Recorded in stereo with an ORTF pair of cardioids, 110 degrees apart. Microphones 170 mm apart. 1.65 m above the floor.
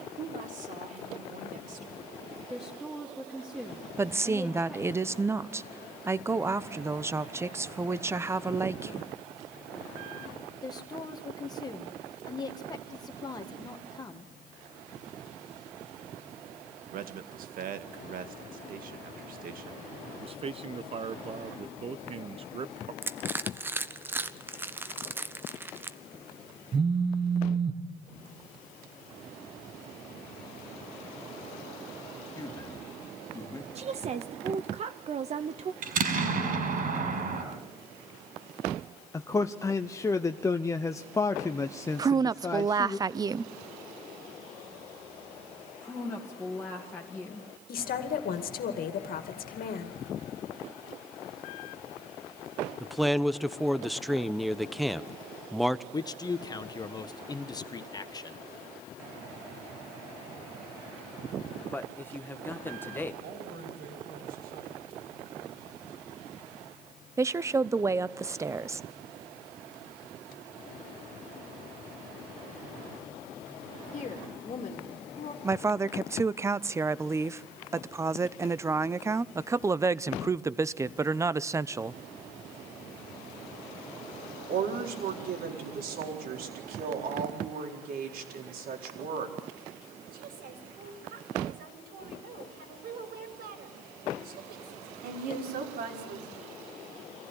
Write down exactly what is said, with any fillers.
But seeing that it is not, I go after those objects for which I have a liking. The stores were consumed, and the expected supplies have not come. The regiment was fed and caressed at station after station. It was facing the fire cloud with both hands gripped. She says the old cock girl's on the top. Of course, I am sure that Doña has far too much sense. Grown-ups will laugh at you. Grown-ups will laugh at you. He started at once to obey the prophet's command. The plan was to ford the stream near the camp. March. Which do you count your most indiscreet action? But if you have got them today. Fisher showed the way up the stairs. Here, woman. My father kept two accounts here, I believe. A deposit and a drawing account? A couple of eggs improve the biscuit, but are not essential. Orders were given to the soldiers to kill all who were engaged in such work. And you so priceless.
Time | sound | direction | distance
0.2 | a woman speaking | 50° right | 4 m
2.5 | a woman speaking | 5° left | 3 m
4.0 | a woman speaking | 15° right | 0.9 m
10.6 | a woman speaking | 25° left | 1.7 m
16.9 | a man speaking | 60° right | 1.6 m
20.2 | a man speaking | 35° right | 1.1 m
23.0 | crushing | 10° right | 0.9 m
26.7 | a phone buzzing | 30° right | 1.3 m
32.4 | a man speaking | 20° left | 4 m
33.8 | a woman speaking | 40° right | 0.8 m
35.8 | an explosion | 55° right | 5.5 m
39.1 | a man speaking | 20° left | 0.8 m
42.0 | a woman speaking | 20° right | 0.5 m
45.8 | a woman speaking | 15° left | 2.5 m
47.7 | a woman speaking | 60° left | 2 m
52.8 | a man speaking | straight ahead | 0.8 m
55.9 | a man speaking | 25° left | 1.3 m
61.7 | a man speaking | 10° left | 1.2 m
63.2 | a man speaking | 65° right | 5.5 m
67.2 | a woman speaking | 15° right | 0.7 m
73.9 | a woman speaking | 40° left | 2.5 m
75.4 | a woman speaking | 15° right | 0.6 m
79.3 | a man speaking | 15° right | 0.7 m
84.5 | a woman speaking | 60° right | 4 m
90.1 | a woman speaking | 65° right | 6 m
95.0 | a woman speaking | 70° right | 4.5 m